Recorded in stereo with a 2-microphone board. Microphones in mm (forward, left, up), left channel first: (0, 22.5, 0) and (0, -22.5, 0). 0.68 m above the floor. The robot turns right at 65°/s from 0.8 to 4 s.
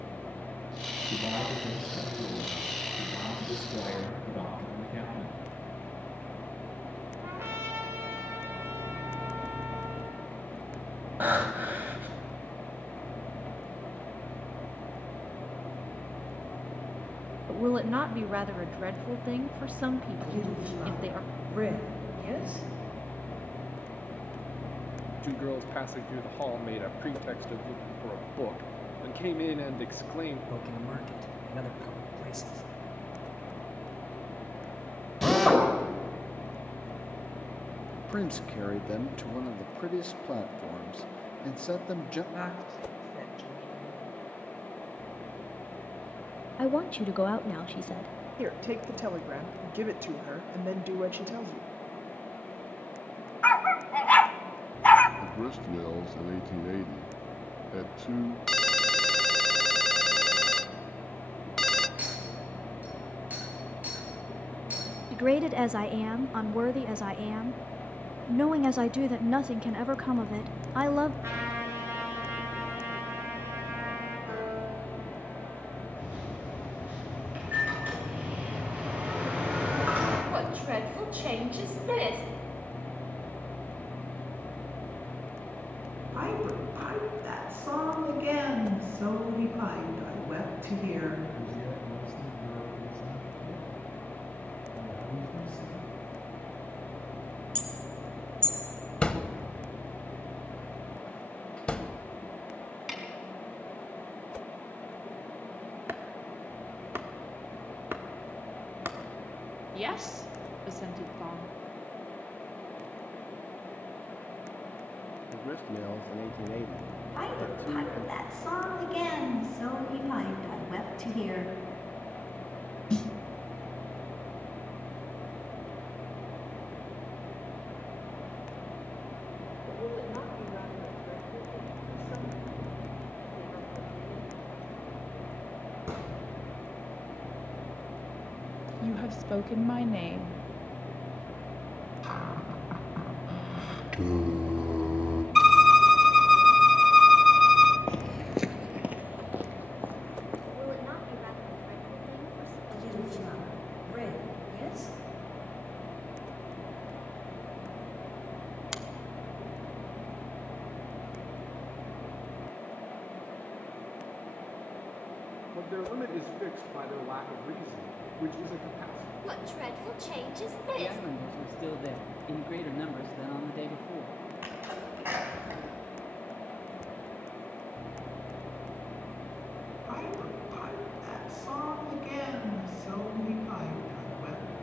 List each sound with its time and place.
1.1 s a man speaking: 40° right, 8 m; by 5.4 s 150° left, 8 m
7.2 s a trumpet: 75° right (ahead or behind), 2.5 m
11.2 s breathing: 45° right (ahead or behind), 2.5 m
17.5 s a woman speaking: 35° right (ahead or behind), 0.9 m
20.2 s a woman speaking: 35° right (ahead or behind), 2.5 m
25.2 s a man speaking: 50° left (ahead or behind), 0.8 m
30.5 s a man speaking: 10° left (ahead or behind), 2 m
35.2 s a drill: centre (ahead or behind), 4.5 m
38.0 s a man speaking: 25° left (ahead or behind), 0.8 m
42.3 s a woman speaking: 5° right (ahead or behind), 3 m
46.6 s a woman speaking: 35° left (ahead or behind), 0.6 m
48.4 s a woman speaking: 55° right (ahead or behind), 1.0 m
53.4 s a dog barking: 35° left (ahead or behind), 0.5 m
55.2 s a man speaking: 15° left (ahead or behind), 0.6 m
58.5 s a ringtone: 5° left (ahead or behind), 0.5 m
62.0 s a clink: 40° right (ahead or behind), 7 m
65.1 s a woman speaking: 25° right (ahead or behind), 0.5 m
71.2 s a trumpet: 80° right, 6.5 m
74.3 s a piano: 45° right (ahead or behind), 7.5 m
76.0 s a microwave: 40° right (ahead or behind), 9.5 m
80.3 s a woman speaking: 35° right (ahead or behind), 3.5 m
86.1 s a woman speaking: 60° right (ahead or behind), 7 m
91.3 s a man speaking: 35° left (ahead or behind), 5 m
97.5 s hammering: 20° left (ahead or behind), 3 m
99.0 s a thud: 25° left (ahead or behind), 1.4 m
102.9 s a snare drum: 5° right (ahead or behind), 4.5 m
105.9 s chopping: 60° right (ahead or behind), 1.5 m
109.7 s a woman speaking: 10° right (ahead or behind), 1.0 m
115.3 s a man speaking: 50° left (ahead or behind), 0.7 m
117.1 s a woman speaking: 10° left (ahead or behind), 6.5 m
122.9 s a snare drum: 20° left (ahead or behind), 0.8 m
129.7 s a woman speaking: 55° left (ahead or behind), 2.5 m
135.9 s a thud: 85° right, 5.5 m
138.8 s a woman speaking: 5° left (ahead or behind), 0.7 m
142.0 s a cupboard door: 5° right (ahead or behind), 2.5 m
143.9 s singing: 25° right (ahead or behind), 1.5 m
145.3 s a violin: 5° right (ahead or behind), 0.6 m
147.9 s footsteps: 20° left (ahead or behind), 0.9 m; by 150.4 s 45° right (ahead or behind), 2.5 m
150.5 s a woman speaking: 60° right (ahead or behind), 2 m
152.7 s a woman speaking: centre (ahead or behind), 4.5 m
158.7 s a finger snap: 10° right (ahead or behind), 0.9 m
165.5 s a man speaking: 50° right (ahead or behind), 1.4 m
169.2 s a woman speaking: 15° right (ahead or behind), 2 m
170.8 s a man speaking: 35° left (ahead or behind), 1.2 m
174.4 s a sneeze: 60° right (ahead or behind), 5.5 m
179.8 s a woman speaking: 10° right (ahead or behind), 8 m